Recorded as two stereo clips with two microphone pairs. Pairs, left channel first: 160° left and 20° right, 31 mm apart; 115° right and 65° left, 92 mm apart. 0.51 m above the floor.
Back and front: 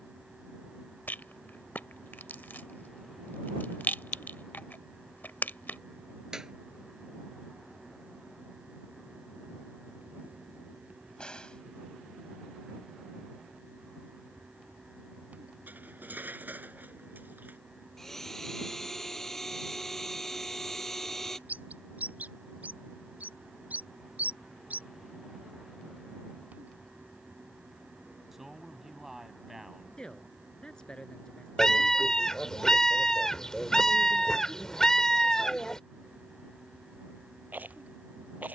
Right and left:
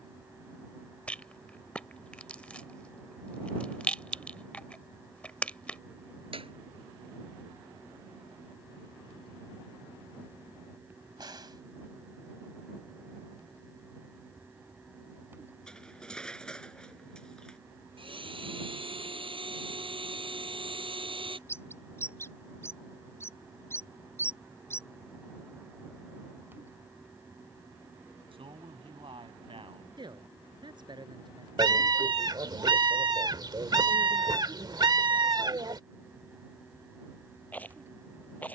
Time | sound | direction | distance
1.1 | a rattle | 170° left | ?
6.3 | a clap | 55° left | ?
11.2 | a crack | 105° left | ?
15.7 | cutlery clinking | 35° right | ?
18.0 | a blender | 85° left | ?
21.5 | a bird | 50° right | ?
28.3 | a man speaking | 65° left | ?
30.0 | a man speaking | 100° left | ?
31.6 | a scream | 95° left | ?
37.5 | a rattle | 40° right | ?